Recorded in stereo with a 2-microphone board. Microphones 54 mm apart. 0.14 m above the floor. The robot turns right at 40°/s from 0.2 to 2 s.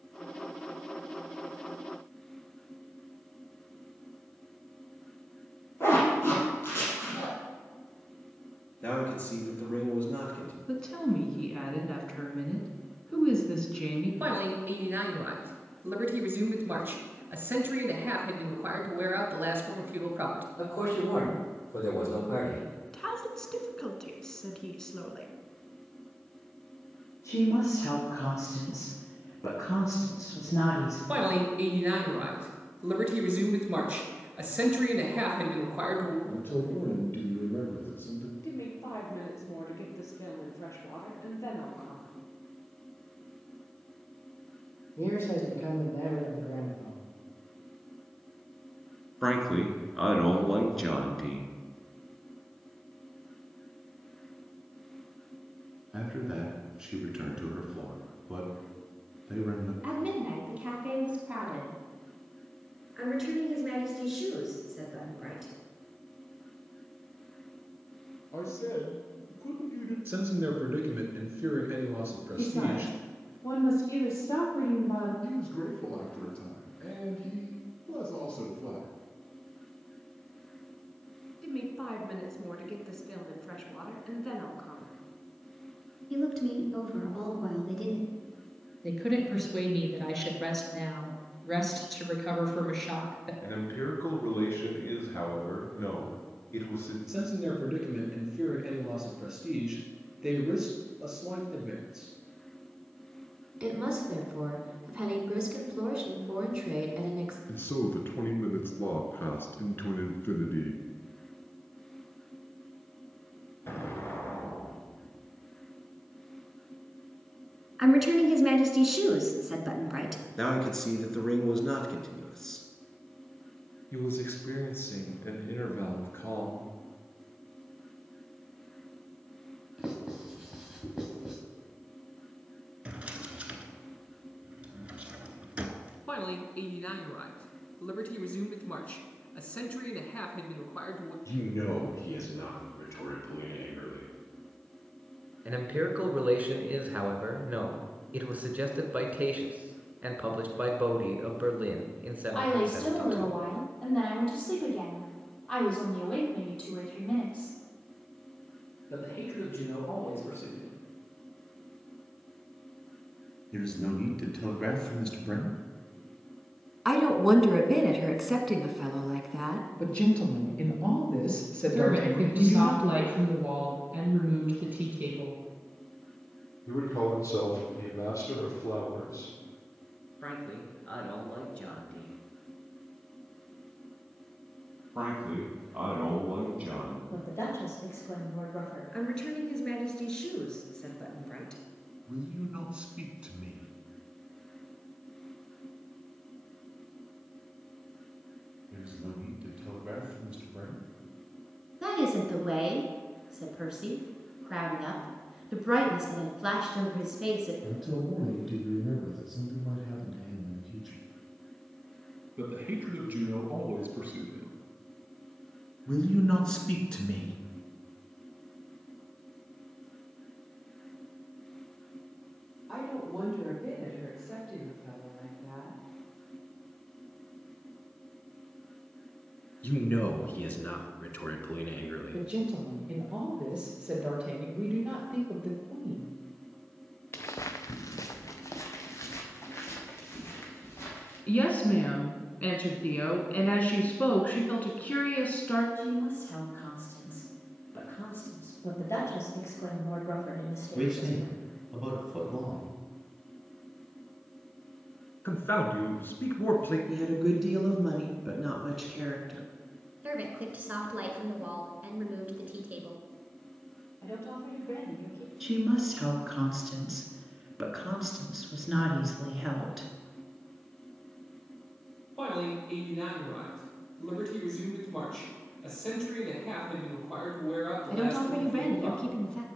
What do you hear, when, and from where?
5.8 s a zipper: 50° left (ahead or behind), 4.5 m
8.8 s a man speaking: 30° left (ahead or behind), 3 m
10.7 s a woman speaking: 15° left (ahead or behind), 1.7 m
14.2 s a man speaking: 35° right (ahead or behind), 1.7 m
20.6 s a man speaking: 60° left (ahead or behind), 5 m
22.9 s a woman speaking: 10° left (ahead or behind), 1.3 m
27.2 s a woman speaking: 65° left (ahead or behind), 3 m
31.1 s a man speaking: 20° right (ahead or behind), 2.5 m
36.2 s a man speaking: 40° left (ahead or behind), 3 m
38.4 s a woman speaking: 65° left (ahead or behind), 3 m
45.0 s a man speaking: 50° left (ahead or behind), 4 m
49.2 s a man speaking: centre (ahead or behind), 1.5 m
55.9 s a man speaking: 10° right (ahead or behind), 1.7 m
59.8 s a woman speaking: 25° right (ahead or behind), 2.5 m
63.0 s a woman speaking: 5° right (ahead or behind), 2.5 m
68.3 s a man speaking: 55° left (ahead or behind), 2.5 m
70.0 s a man speaking: 35° right (ahead or behind), 1.4 m
72.4 s a woman speaking: 70° left (ahead or behind), 3.5 m
75.2 s a man speaking: 25° left (ahead or behind), 2.0 m
81.4 s a woman speaking: 10° left (ahead or behind), 1.8 m
86.1 s a woman speaking: 5° left (ahead or behind), 2 m
88.8 s a woman speaking: 5° left (ahead or behind), 2 m
93.4 s a man speaking: 50° left (ahead or behind), 2.5 m
97.1 s a man speaking: 5° right (ahead or behind), 4 m
103.6 s a woman speaking: 15° right (ahead or behind), 1.7 m
107.5 s a man speaking: 40° left (ahead or behind), 1.4 m
113.7 s an explosion: 50° left (ahead or behind), 1.5 m
117.8 s a woman speaking: 5° right (ahead or behind), 1.4 m
120.4 s a man speaking: 10° left (ahead or behind), 1.6 m
123.9 s a man speaking: 45° left (ahead or behind), 1.8 m
129.8 s writing: centre (ahead or behind), 3 m
132.8 s a drawer: 25° right (ahead or behind), 1.0 m
136.1 s a man speaking: 25° left (ahead or behind), 1.2 m
141.2 s a man speaking: 65° left (ahead or behind), 3 m
145.4 s a man speaking: 30° right (ahead or behind), 1.3 m
152.3 s a woman speaking: 15° left (ahead or behind), 4 m
158.9 s a man speaking: 45° left (ahead or behind), 3 m
163.5 s a man speaking: 10° left (ahead or behind), 2 m
166.8 s a woman speaking: centre (ahead or behind), 1.1 m
169.8 s a woman speaking: 20° left (ahead or behind), 2 m
171.7 s a woman speaking: 30° right (ahead or behind), 2.5 m
176.7 s a man speaking: 75° left (ahead or behind), 4 m
180.2 s a man speaking: 25° left (ahead or behind), 2 m
184.9 s a man speaking: 25° right (ahead or behind), 2.5 m
187.1 s a woman speaking: 55° left (ahead or behind), 3.5 m
188.9 s a woman speaking: 15° left (ahead or behind), 2 m
192.1 s a man speaking: 20° right (ahead or behind), 1.2 m
198.7 s a man speaking: 20° right (ahead or behind), 2.5 m
201.8 s a woman speaking: 10° right (ahead or behind), 1.4 m
207.6 s a man speaking: centre (ahead or behind), 5 m
212.4 s a man speaking: 30° right (ahead or behind), 2.5 m
215.9 s a man speaking: 15° left (ahead or behind), 1.7 m
222.7 s a woman speaking: 10° left (ahead or behind), 4 m
229.6 s a man speaking: 30° left (ahead or behind), 1.2 m
232.1 s a woman speaking: 20° right (ahead or behind), 2 m
237.1 s footsteps: 45° left (ahead or behind), 0.7 m
241.3 s a woman speaking: 30° left (ahead or behind), 1.1 m
245.8 s a woman speaking: 40° left (ahead or behind), 4 m
248.6 s a woman speaking: 55° left (ahead or behind), 3 m
250.7 s a man speaking: centre (ahead or behind), 3.5 m
255.2 s a man speaking: 40° left (ahead or behind), 1.4 m
256.9 s a woman speaking: centre (ahead or behind), 1.4 m
260.0 s a woman speaking: 25° right (ahead or behind), 1.8 m
264.0 s a woman speaking: 50° left (ahead or behind), 3 m
265.4 s a woman speaking: 5° right (ahead or behind), 2.0 m
272.2 s a man speaking: 10° left (ahead or behind), 4 m
277.9 s a woman speaking: 15° left (ahead or behind), 1.5 m